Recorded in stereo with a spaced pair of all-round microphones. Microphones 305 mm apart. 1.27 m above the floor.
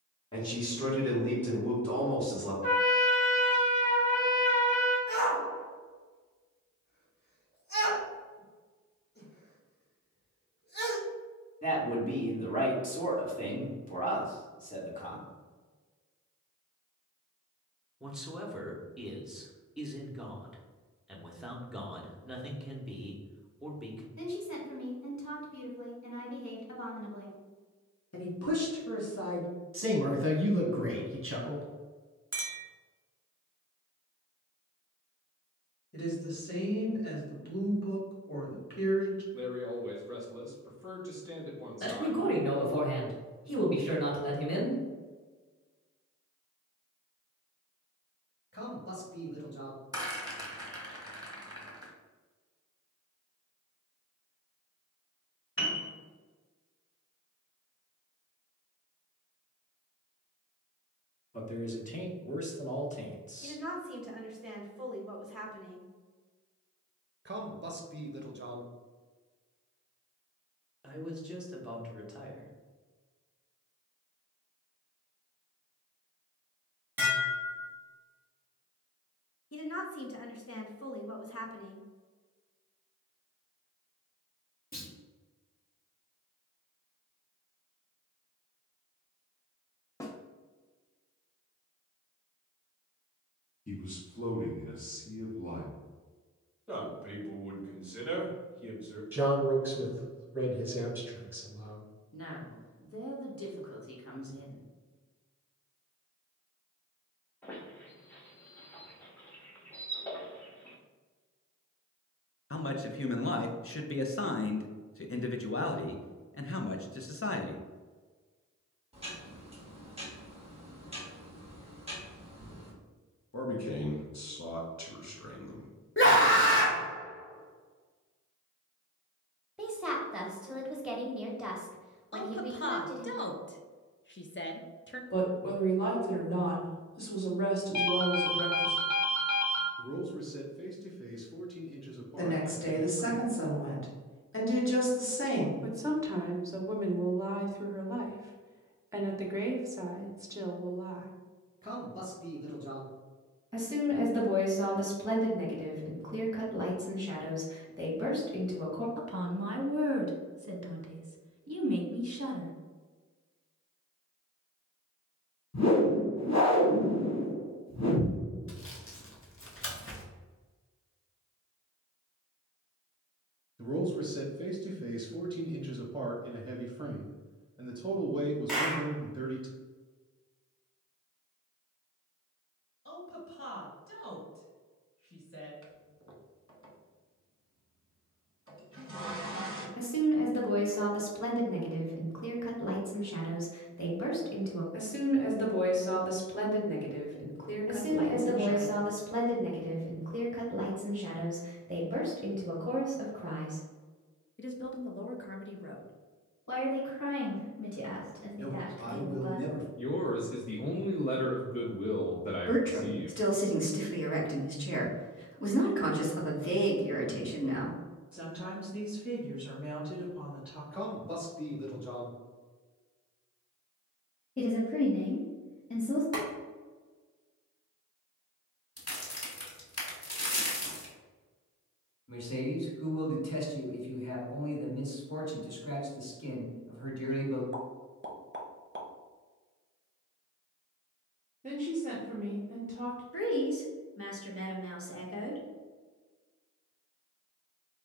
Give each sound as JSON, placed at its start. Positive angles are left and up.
{"t": 0.3, "sound": "a man speaking", "side_deg": 15, "distance_m": 1.7}
{"t": 2.6, "sound": "a trumpet", "side_deg": 30, "distance_m": 1.9}
{"t": 5.1, "sound": "a shout", "side_deg": 35, "distance_m": 1.4}
{"t": 11.6, "sound": "a man speaking", "side_deg": 25, "distance_m": 1.6}
{"t": 18.0, "sound": "a man speaking", "side_deg": 0, "distance_m": 0.9}
{"t": 24.2, "sound": "a woman speaking", "side_deg": 65, "distance_m": 1.3}
{"t": 28.1, "sound": "a woman speaking", "side_deg": 55, "distance_m": 0.9}
{"t": 29.7, "sound": "a man speaking", "side_deg": -45, "distance_m": 0.8}
{"t": 32.3, "sound": "a clink", "side_deg": -40, "distance_m": 0.8}
{"t": 35.9, "sound": "a woman speaking", "side_deg": 35, "distance_m": 1.8}
{"t": 39.3, "sound": "a man speaking", "side_deg": -10, "distance_m": 1.5}
{"t": 41.8, "sound": "a man speaking", "side_deg": 40, "distance_m": 1.5}
{"t": 48.5, "sound": "a man speaking", "side_deg": 35, "distance_m": 1.8}
{"t": 49.9, "sound": "a rattle", "side_deg": -15, "distance_m": 1.1}
{"t": 55.6, "sound": "a piano", "side_deg": 40, "distance_m": 1.4}
{"t": 61.3, "sound": "a man speaking", "side_deg": 25, "distance_m": 0.9}
{"t": 63.4, "sound": "a woman speaking", "side_deg": 0, "distance_m": 1.2}
{"t": 67.2, "sound": "a man speaking", "side_deg": -35, "distance_m": 0.7}
{"t": 70.8, "sound": "a man speaking", "side_deg": -5, "distance_m": 1.1}
{"t": 77.0, "sound": "dishes clattering", "side_deg": -5, "distance_m": 2.0}
{"t": 79.5, "sound": "a woman speaking", "side_deg": 50, "distance_m": 0.7}
{"t": 84.7, "sound": "a clunk", "side_deg": 30, "distance_m": 1.3}
{"t": 90.0, "sound": "a snare drum", "side_deg": 10, "distance_m": 0.7}
{"t": 93.7, "sound": "a man speaking", "side_deg": 25, "distance_m": 0.8}
{"t": 96.7, "sound": "a man speaking", "side_deg": -5, "distance_m": 1.4}
{"t": 99.1, "sound": "a man speaking", "side_deg": -5, "distance_m": 1.5}
{"t": 102.1, "sound": "a woman speaking", "side_deg": 50, "distance_m": 1.1}
{"t": 107.4, "sound": "a squeak", "side_deg": 5, "distance_m": 1.0}
{"t": 112.5, "sound": "a man speaking", "side_deg": 45, "distance_m": 0.5}
{"t": 118.9, "sound": "ticking", "side_deg": -20, "distance_m": 1.0}
{"t": 123.3, "sound": "a man speaking", "side_deg": 60, "distance_m": 0.7}
{"t": 126.0, "sound": "a scream", "side_deg": 40, "distance_m": 1.2}
{"t": 129.6, "sound": "a woman speaking", "side_deg": -5, "distance_m": 1.1}
{"t": 132.1, "sound": "a woman speaking", "side_deg": 40, "distance_m": 0.5}
{"t": 135.1, "sound": "a woman speaking", "side_deg": 30, "distance_m": 1.6}
{"t": 137.7, "sound": "a ringtone", "side_deg": 65, "distance_m": 0.8}
{"t": 139.8, "sound": "a man speaking", "side_deg": 0, "distance_m": 0.8}
{"t": 142.2, "sound": "a woman speaking", "side_deg": 40, "distance_m": 1.3}
{"t": 145.6, "sound": "a woman speaking", "side_deg": -10, "distance_m": 0.8}
{"t": 151.6, "sound": "a man speaking", "side_deg": -15, "distance_m": 2.0}
{"t": 153.5, "sound": "a woman speaking", "side_deg": -10, "distance_m": 1.6}
{"t": 159.0, "sound": "a woman speaking", "side_deg": -50, "distance_m": 0.7}
{"t": 165.5, "sound": "a whoosh", "side_deg": 55, "distance_m": 1.4}
{"t": 168.5, "sound": "sawing", "side_deg": 45, "distance_m": 0.9}
{"t": 173.6, "sound": "a man speaking", "side_deg": -15, "distance_m": 1.1}
{"t": 178.5, "sound": "a clap", "side_deg": 0, "distance_m": 1.6}
{"t": 182.8, "sound": "a woman speaking", "side_deg": 45, "distance_m": 1.5}
{"t": 185.6, "sound": "a toilet flushing", "side_deg": -45, "distance_m": 0.9}
{"t": 189.8, "sound": "a woman speaking", "side_deg": 60, "distance_m": 1.0}
{"t": 194.7, "sound": "a woman speaking", "side_deg": 35, "distance_m": 1.4}
{"t": 197.7, "sound": "a woman speaking", "side_deg": -25, "distance_m": 0.8}
{"t": 204.4, "sound": "a woman speaking", "side_deg": 40, "distance_m": 0.7}
{"t": 206.5, "sound": "a woman speaking", "side_deg": 70, "distance_m": 1.2}
{"t": 208.4, "sound": "a man speaking", "side_deg": 35, "distance_m": 1.3}
{"t": 209.8, "sound": "a man speaking", "side_deg": 25, "distance_m": 0.6}
{"t": 212.5, "sound": "a woman speaking", "side_deg": 40, "distance_m": 1.2}
{"t": 218.1, "sound": "a woman speaking", "side_deg": -5, "distance_m": 1.6}
{"t": 220.7, "sound": "a man speaking", "side_deg": 5, "distance_m": 1.9}
{"t": 224.4, "sound": "a woman speaking", "side_deg": 25, "distance_m": 1.0}
{"t": 226.1, "sound": "boiling", "side_deg": -15, "distance_m": 1.7}
{"t": 228.8, "sound": "a crack", "side_deg": 55, "distance_m": 1.4}
{"t": 232.1, "sound": "a man speaking", "side_deg": 55, "distance_m": 1.2}
{"t": 237.5, "sound": "a pop", "side_deg": -40, "distance_m": 0.6}
{"t": 241.4, "sound": "a woman speaking", "side_deg": -25, "distance_m": 0.7}
{"t": 243.1, "sound": "a woman speaking", "side_deg": 45, "distance_m": 1.2}